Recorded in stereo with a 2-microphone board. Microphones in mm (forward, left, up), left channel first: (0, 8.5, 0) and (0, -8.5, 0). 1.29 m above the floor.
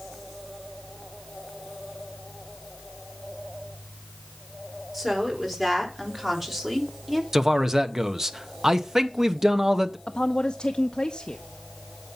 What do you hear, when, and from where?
4.9 s a woman speaking: 20° right (ahead or behind), 4.5 m; by 7.2 s 10° right (ahead or behind), 3 m
7.3 s a man speaking: 25° right (ahead or behind), 0.9 m
10.1 s a woman speaking: 50° left (ahead or behind), 0.7 m